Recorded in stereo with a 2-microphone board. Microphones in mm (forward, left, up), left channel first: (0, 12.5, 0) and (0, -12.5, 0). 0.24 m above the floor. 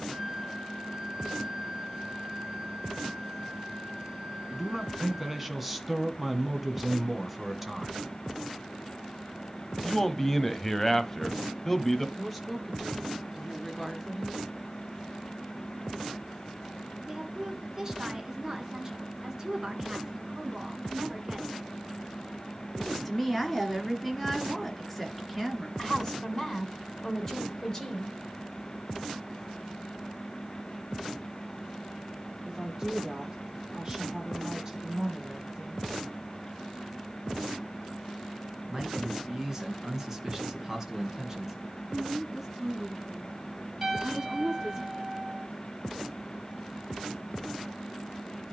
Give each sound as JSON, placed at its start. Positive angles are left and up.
{"t": 0.1, "sound": "a flute", "side_deg": -15, "distance_m": 4.0}
{"t": 4.5, "sound": "a man speaking", "side_deg": -5, "distance_m": 1.9}
{"t": 9.8, "sound": "a man speaking", "side_deg": 10, "distance_m": 1.2}
{"t": 12.2, "sound": "a woman speaking", "side_deg": 0, "distance_m": 3.5}
{"t": 17.1, "sound": "a woman speaking", "side_deg": -20, "distance_m": 3.0}
{"t": 22.8, "sound": "a woman speaking", "side_deg": 5, "distance_m": 3.0}
{"t": 25.8, "sound": "a woman speaking", "side_deg": 20, "distance_m": 2.0}
{"t": 32.5, "sound": "a woman speaking", "side_deg": -15, "distance_m": 7.0}
{"t": 38.7, "sound": "a man speaking", "side_deg": -20, "distance_m": 3.0}
{"t": 41.9, "sound": "a woman speaking", "side_deg": -15, "distance_m": 6.0}
{"t": 43.8, "sound": "a piano", "side_deg": -10, "distance_m": 6.0}